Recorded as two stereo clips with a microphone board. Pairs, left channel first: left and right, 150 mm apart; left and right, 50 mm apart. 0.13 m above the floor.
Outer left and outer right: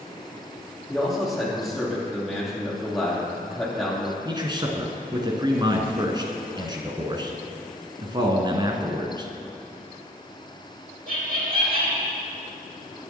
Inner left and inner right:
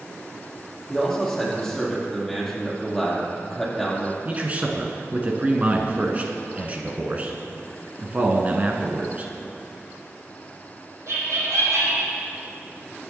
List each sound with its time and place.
0.9 s a man speaking: centre (ahead or behind), 4.5 m
4.2 s a man speaking: 30° right (ahead or behind), 1.6 m
11.1 s laughter: 75° right (ahead or behind), 5.5 m